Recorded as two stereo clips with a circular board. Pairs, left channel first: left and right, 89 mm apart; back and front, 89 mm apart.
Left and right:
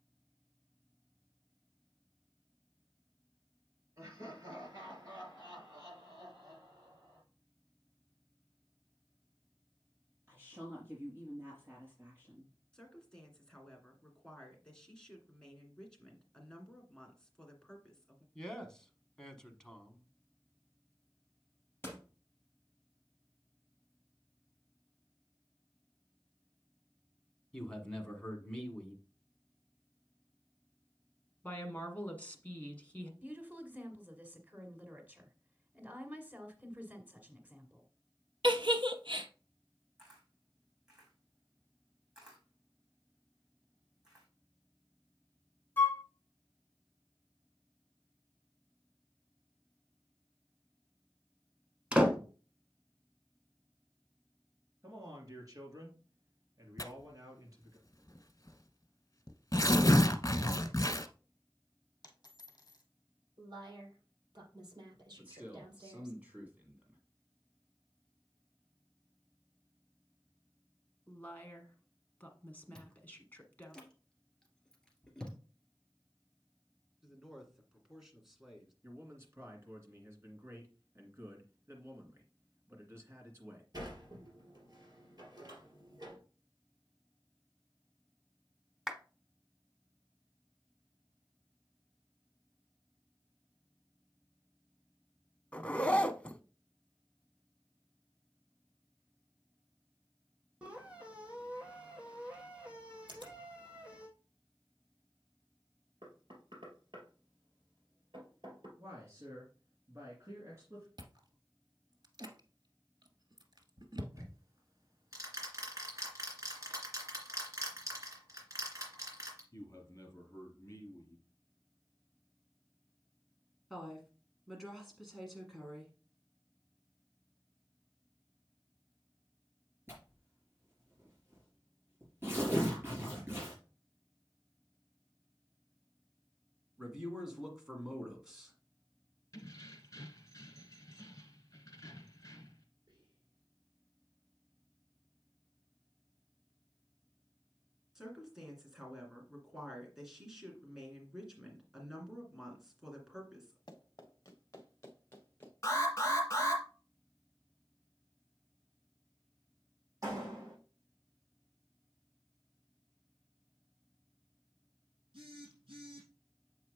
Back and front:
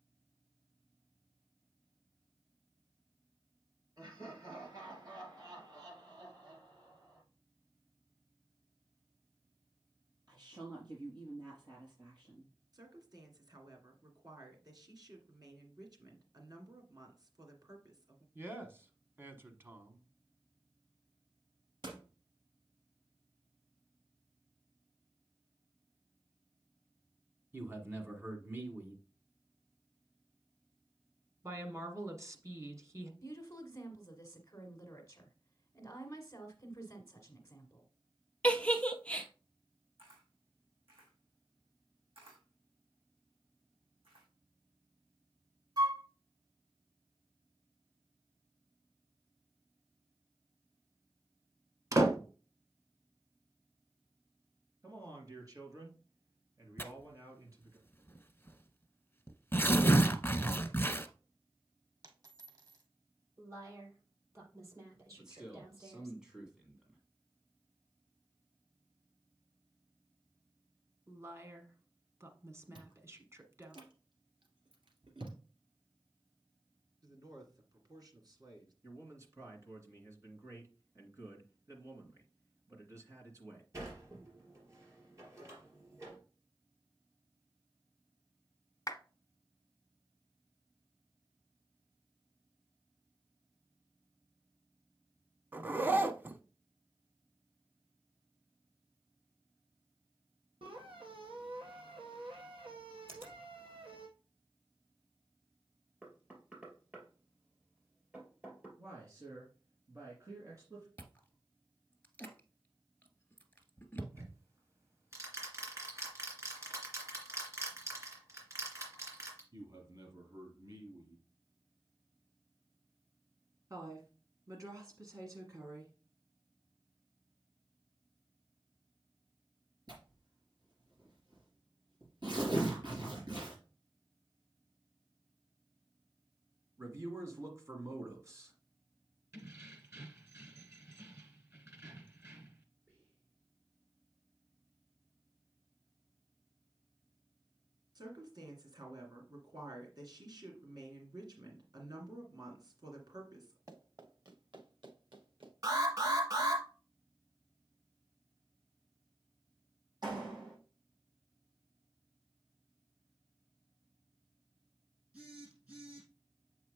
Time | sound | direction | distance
4.0 | laughter | 45° right | 4 m
10.3 | a woman speaking | 30° right | 3.5 m
12.7 | a woman speaking | 10° left | 2 m
18.4 | a man speaking | 20° left | 1.1 m
21.8 | a door slam | 30° left | 3 m
27.5 | a man speaking | 20° left | 1.2 m
31.4 | a woman speaking | 30° left | 1.4 m
33.2 | a woman speaking | 150° right | 1.3 m
38.4 | a giggle | 105° right | 0.8 m
40.0 | a camera shutter | 10° right | 4.5 m
45.8 | a flute | 30° left | 0.6 m
51.9 | a door slam | 20° right | 1.0 m
54.8 | a man speaking | 45° right | 2.5 m
56.8 | tearing paper | 120° left | 0.7 m
62.0 | a dropped coin | 50° left | 1.5 m
63.4 | a woman speaking | 55° right | 4.5 m
65.2 | a man speaking | 65° right | 1.7 m
71.1 | a woman speaking | 35° left | 1.3 m
72.8 | chewing | 10° left | 2.0 m
77.0 | a man speaking | 5° right | 1.9 m
78.8 | a man speaking | 40° right | 2 m
83.7 | a sliding door | 55° right | 3.5 m
88.9 | a clap | straight behind | 0.9 m
95.5 | a zipper | 35° left | 0.6 m
100.6 | a squeak | 15° right | 1.8 m
103.1 | a finger snap | 65° right | 3.5 m
106.0 | knocking | 75° right | 2.5 m
108.8 | a man speaking | 40° right | 2.5 m
111.0 | chewing | 110° right | 1.3 m
114.1 | ticking | 50° right | 2.5 m
119.5 | a man speaking | 35° left | 3 m
123.7 | a woman speaking | straight ahead | 1.4 m
129.9 | tearing paper | 30° right | 4 m
136.8 | a man speaking | 10° right | 1.8 m
139.3 | keys jangling | 50° left | 1.3 m
142.9 | whispering | 60° right | 3 m
147.9 | a woman speaking | 5° right | 2 m
153.7 | running footsteps | 50° left | 1.4 m
155.6 | an alarm | 35° left | 3 m
160.0 | a door slam | 40° right | 5.5 m
165.1 | a phone buzzing | 75° right | 4 m